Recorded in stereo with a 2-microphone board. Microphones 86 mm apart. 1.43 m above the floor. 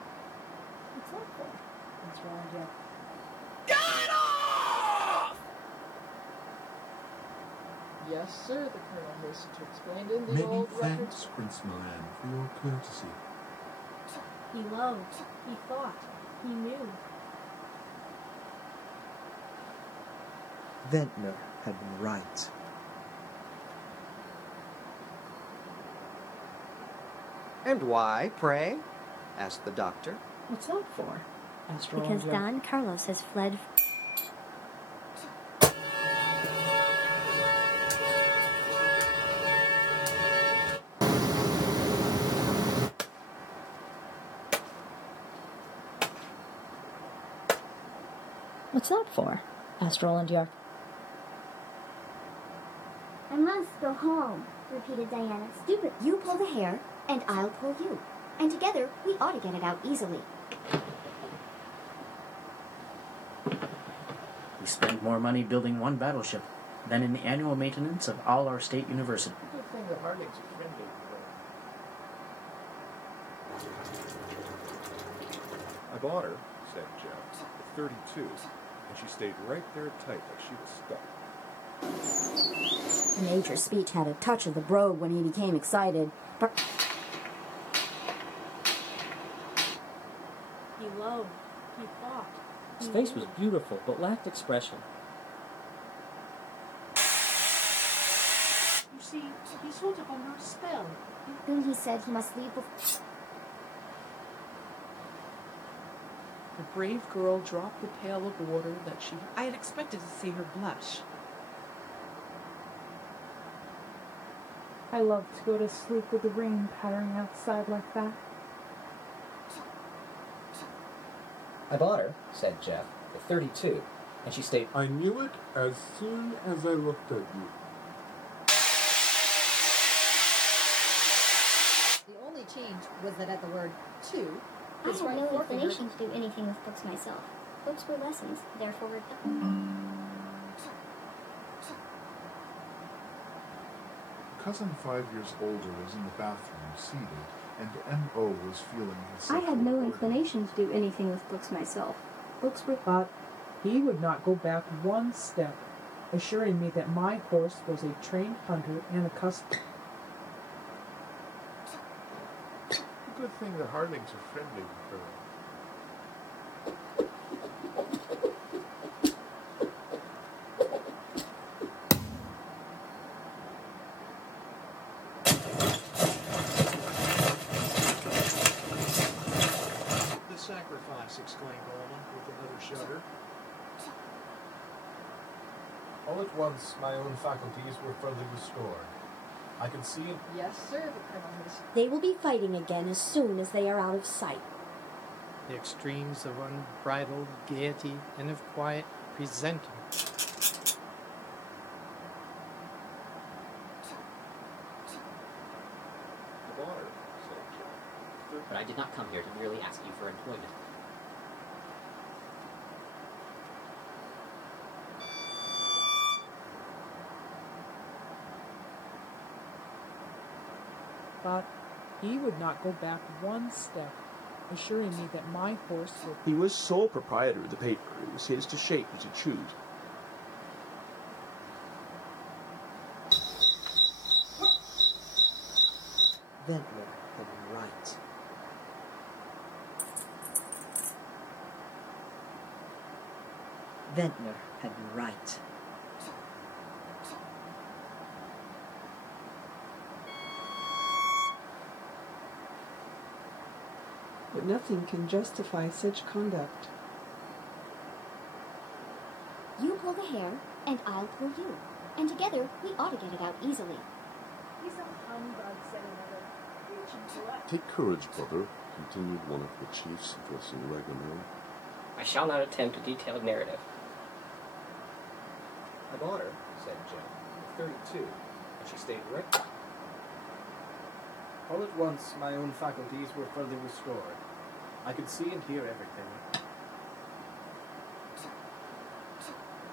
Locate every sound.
0.9 s a woman speaking: 30° right (ahead or behind), 1.9 m
3.7 s a shout: 5° left (ahead or behind), 1.4 m
8.0 s a woman speaking: 50° right (ahead or behind), 1.2 m
10.3 s a man speaking: 65° left (ahead or behind), 1.6 m
14.5 s a woman speaking: 35° right (ahead or behind), 1.5 m
20.8 s a man speaking: 40° left (ahead or behind), 0.6 m
27.6 s a man speaking: 5° right (ahead or behind), 0.6 m
30.5 s a woman speaking: 80° right, 1.6 m
32.0 s a woman speaking: 25° left (ahead or behind), 0.5 m
33.8 s a chime: 65° right (ahead or behind), 3 m
35.6 s an alarm: 55° right (ahead or behind), 1.7 m
41.0 s a hiss: 45° right (ahead or behind), 0.7 m
43.0 s hammering: 10° right (ahead or behind), 1.1 m
48.7 s a woman speaking: 65° left (ahead or behind), 0.6 m
53.3 s a woman speaking: 25° right (ahead or behind), 0.9 m
56.0 s a woman speaking: 25° right (ahead or behind), 1.3 m
60.5 s a drawer: 20° right (ahead or behind), 0.8 m
64.6 s a man speaking: 30° right (ahead or behind), 1.6 m
69.4 s a man speaking: 65° right (ahead or behind), 2.0 m
73.5 s boiling: 45° right (ahead or behind), 2 m
75.9 s a man speaking: 25° right (ahead or behind), 0.7 m
81.8 s a bird: 5° left (ahead or behind), 1.5 m
83.2 s a woman speaking: 25° right (ahead or behind), 0.7 m
86.6 s a gunshot: 20° left (ahead or behind), 1.2 m
90.8 s a woman speaking: 25° right (ahead or behind), 1.4 m
92.8 s a man speaking: 80° left, 0.7 m
97.0 s hammering: 25° right (ahead or behind), 0.6 m
98.9 s a woman speaking: 10° left (ahead or behind), 1.4 m
101.5 s a woman speaking: 30° right (ahead or behind), 1.0 m
102.8 s cutlery clinking: 65° right (ahead or behind), 1.9 m
106.6 s a woman speaking: 15° left (ahead or behind), 1.0 m
109.4 s a woman speaking: 5° left (ahead or behind), 0.9 m
114.9 s a woman speaking: 25° right (ahead or behind), 0.5 m
121.7 s a man speaking: 65° left (ahead or behind), 1.1 m
124.7 s a man speaking: 65° left (ahead or behind), 1.1 m
128.5 s hammering: 10° left (ahead or behind), 0.8 m
132.1 s a woman speaking: 50° right (ahead or behind), 1.2 m
134.8 s a woman speaking: 75° left (ahead or behind), 1.2 m
139.2 s a ringtone: 35° right (ahead or behind), 1.5 m
144.3 s a man speaking: 20° right (ahead or behind), 1.9 m
149.3 s a woman speaking: 35° right (ahead or behind), 1.7 m
152.9 s a woman speaking: 45° right (ahead or behind), 0.9 m
159.5 s a squeak: 55° left (ahead or behind), 0.8 m
163.1 s a man speaking: centre (ahead or behind), 1.3 m
166.7 s a whoosh: 70° left (ahead or behind), 0.8 m
171.9 s a thud: 35° left (ahead or behind), 0.9 m
175.2 s a rattle: centre (ahead or behind), 2.5 m
180.2 s a man speaking: 5° right (ahead or behind), 1.5 m
186.1 s a man speaking: 60° right (ahead or behind), 3 m
190.3 s a woman speaking: 10° right (ahead or behind), 2.5 m
191.8 s a woman speaking: 60° right (ahead or behind), 0.9 m
195.5 s a man speaking: 5° right (ahead or behind), 0.6 m
199.9 s a camera shutter: 40° right (ahead or behind), 1.6 m
206.4 s a man speaking: 80° right, 2.5 m
208.5 s a man speaking: 65° right (ahead or behind), 1.5 m
215.0 s a violin: 65° left (ahead or behind), 1.3 m
221.2 s a woman speaking: 75° left (ahead or behind), 0.5 m
226.3 s a man speaking: 45° right (ahead or behind), 0.7 m
233.1 s a dog barking: 45° right (ahead or behind), 2.5 m
236.4 s a man speaking: 50° left (ahead or behind), 1.0 m
239.8 s keys jangling: 25° left (ahead or behind), 0.6 m
243.9 s a man speaking: 10° left (ahead or behind), 1.0 m
250.1 s a violin: 10° right (ahead or behind), 2 m
254.3 s a woman speaking: 70° right (ahead or behind), 1.5 m
259.6 s a woman speaking: 65° left (ahead or behind), 0.8 m
264.6 s a woman speaking: 35° right (ahead or behind), 2 m
267.5 s a man speaking: 55° left (ahead or behind), 0.6 m
272.0 s a man speaking: 20° right (ahead or behind), 2 m
275.9 s a man speaking: 15° left (ahead or behind), 1.5 m
279.3 s a splash: 65° left (ahead or behind), 0.5 m
281.5 s a man speaking: 40° right (ahead or behind), 1.9 m
286.3 s tapping: 70° left (ahead or behind), 1.5 m